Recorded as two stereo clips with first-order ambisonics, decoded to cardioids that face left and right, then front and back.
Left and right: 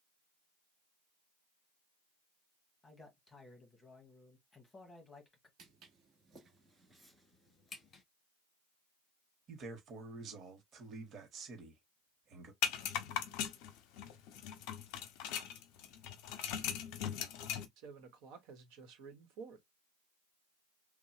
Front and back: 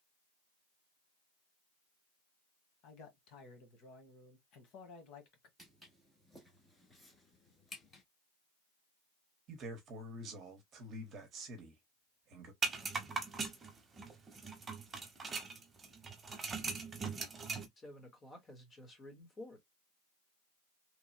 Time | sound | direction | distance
2.8 | a man speaking | 10° left | 1.2 m
5.6 | footsteps | 95° right | 1.2 m
9.5 | a man speaking | 140° right | 1.0 m
12.6 | a rattle | 110° left | 0.6 m
17.8 | a man speaking | 70° right | 1.1 m